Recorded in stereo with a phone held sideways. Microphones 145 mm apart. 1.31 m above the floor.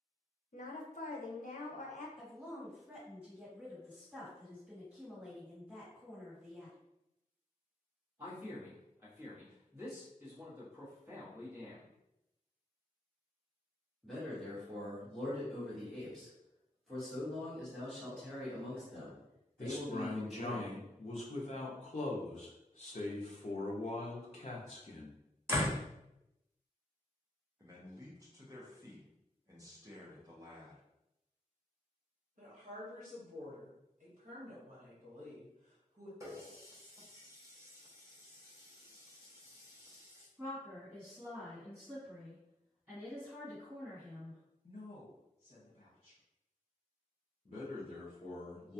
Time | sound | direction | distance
0.5 | a woman speaking | 65° left (ahead or behind) | 0.6 m
2.2 | a woman speaking | 10° right (ahead or behind) | 1.7 m
8.2 | a man speaking | 15° right (ahead or behind) | 1.1 m
14.0 | a man speaking | 5° left (ahead or behind) | 1.1 m
19.6 | a man speaking | 50° left (ahead or behind) | 0.6 m
25.5 | a door slam | 15° right (ahead or behind) | 0.6 m
27.6 | a man speaking | 25° right (ahead or behind) | 0.7 m
32.4 | a woman speaking | 65° right (ahead or behind) | 1.0 m
36.2 | a running tap | 20° right (ahead or behind) | 0.7 m
40.4 | a woman speaking | 10° right (ahead or behind) | 1.8 m
44.6 | a woman speaking | 60° left (ahead or behind) | 1.3 m
47.5 | a man speaking | 40° left (ahead or behind) | 0.7 m